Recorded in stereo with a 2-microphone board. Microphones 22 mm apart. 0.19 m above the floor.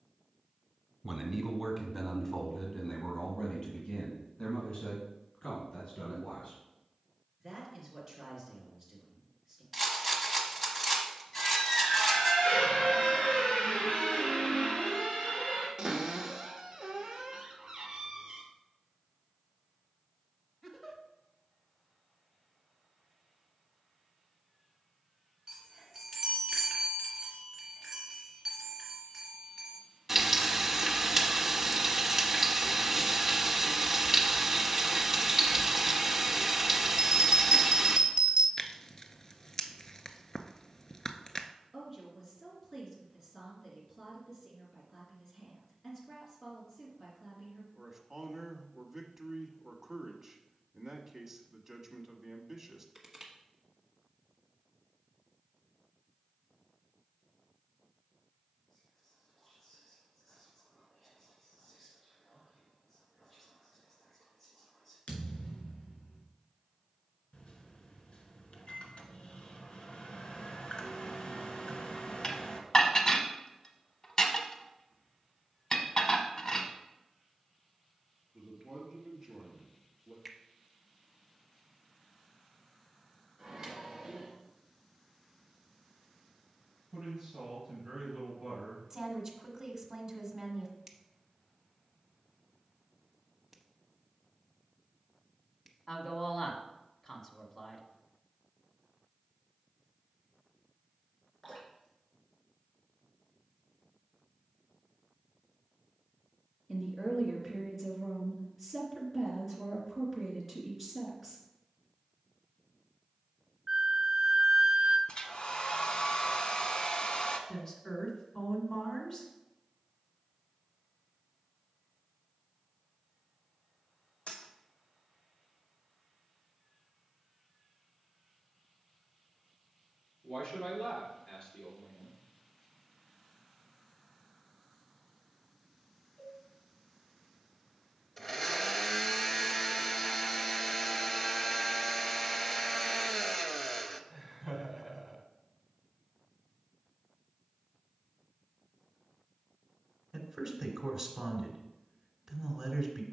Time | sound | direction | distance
1.0 | a man speaking | 10° right (ahead or behind) | 1.5 m
7.4 | a man speaking | 15° right (ahead or behind) | 3.5 m
9.7 | a rattle | 5° left (ahead or behind) | 1.3 m
11.3 | a squeak | 45° left (ahead or behind) | 2.5 m
15.8 | a cupboard door | 40° right (ahead or behind) | 1.4 m
20.6 | a giggle | 15° left (ahead or behind) | 1.1 m
25.5 | a chime | 20° right (ahead or behind) | 2.5 m
30.1 | frying | 15° right (ahead or behind) | 1.0 m
37.0 | a bell | 55° right (ahead or behind) | 1.0 m
38.6 | tearing paper | 25° left (ahead or behind) | 0.5 m
41.7 | a woman speaking | centre (ahead or behind) | 3 m
47.8 | a man speaking | 20° right (ahead or behind) | 1.1 m
53.0 | crushing | 15° right (ahead or behind) | 1.2 m
58.7 | whispering | 5° left (ahead or behind) | 2.5 m
65.1 | a thud | 65° left (ahead or behind) | 3 m
67.3 | a microwave | 55° left (ahead or behind) | 1.5 m
72.2 | dishes clattering | 30° left (ahead or behind) | 0.9 m
78.3 | a man speaking | 15° right (ahead or behind) | 2.5 m
80.2 | a finger snap | centre (ahead or behind) | 0.8 m
83.4 | a microwave | 30° right (ahead or behind) | 2.5 m
86.9 | a man speaking | 35° right (ahead or behind) | 3 m
88.9 | a woman speaking | 30° right (ahead or behind) | 1.4 m
90.9 | a finger snap | 10° right (ahead or behind) | 0.8 m
95.9 | a man speaking | 15° left (ahead or behind) | 1.5 m
101.4 | dripping | 20° left (ahead or behind) | 2.5 m
106.7 | a woman speaking | 5° right (ahead or behind) | 3 m
113.7 | a flute | 50° right (ahead or behind) | 0.9 m
115.1 | a hair dryer | 55° left (ahead or behind) | 0.8 m
117.5 | a woman speaking | 25° left (ahead or behind) | 1.6 m
124.3 | a dropped coin | 70° left (ahead or behind) | 1.2 m
130.2 | a man speaking | 30° left (ahead or behind) | 3 m
136.2 | a cowbell | 60° left (ahead or behind) | 3 m
138.2 | a blender | 15° left (ahead or behind) | 0.6 m
144.1 | laughter | 5° right (ahead or behind) | 1.3 m
150.1 | a man speaking | 25° right (ahead or behind) | 1.3 m